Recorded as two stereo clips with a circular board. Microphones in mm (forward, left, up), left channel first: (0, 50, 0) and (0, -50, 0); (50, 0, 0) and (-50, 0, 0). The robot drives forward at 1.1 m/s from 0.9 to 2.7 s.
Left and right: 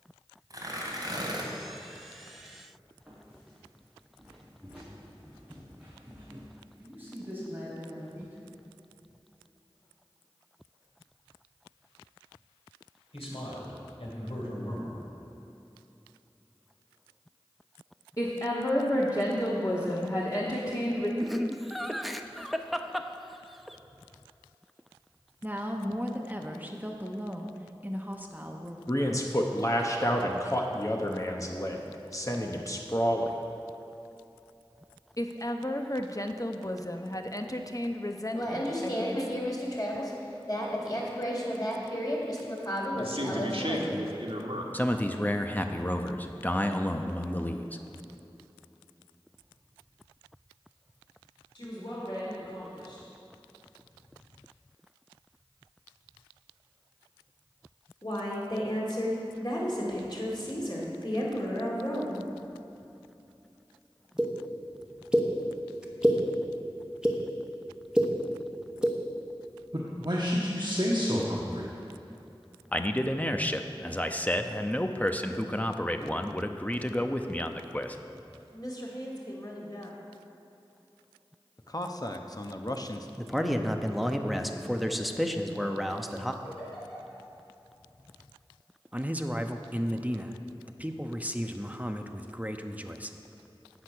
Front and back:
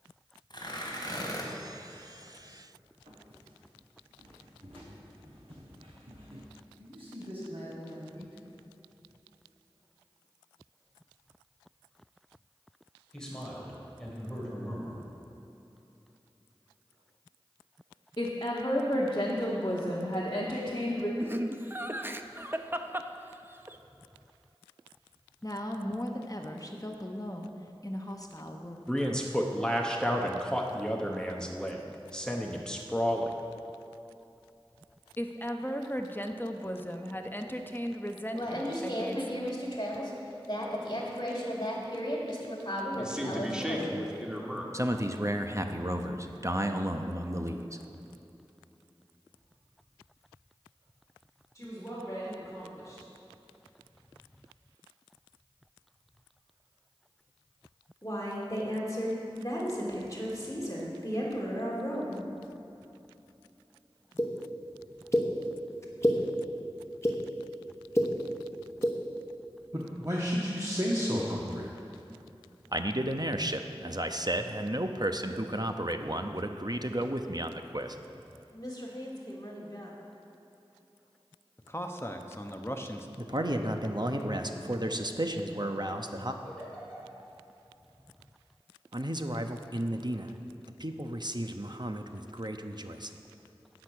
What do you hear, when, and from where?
0.5 s tearing paper: 40° right, 2 m; by 1.5 s 55° right, 1.7 m
3.1 s footsteps: 170° right, 5 m; by 6.5 s 160° right, 3 m
6.8 s a man speaking: 160° right, 4.5 m
13.1 s a man speaking: 85° left, 3 m
18.2 s a woman speaking: 40° left, 1.2 m
21.2 s laughter: 175° right, 0.6 m
25.4 s a woman speaking: 25° right, 0.8 m
28.9 s a man speaking: 75° left, 0.8 m
35.2 s a woman speaking: 60° left, 0.7 m
38.3 s a woman speaking: 45° left, 2.5 m
43.0 s a man speaking: 100° right, 1.4 m
44.7 s a man speaking: 150° left, 0.6 m
51.5 s a woman speaking: 55° left, 3 m
58.0 s a woman speaking: 55° left, 2.5 m
64.2 s a pop: 20° right, 1.2 m
69.7 s a man speaking: 125° right, 1.1 m
72.7 s a man speaking: 160° left, 0.6 m
78.5 s a woman speaking: 45° left, 1.9 m
81.6 s a man speaking: 55° left, 0.6 m
83.2 s a man speaking: straight behind, 0.7 m
86.4 s a giggle: 80° left, 4.5 m
88.9 s a man speaking: 160° right, 0.6 m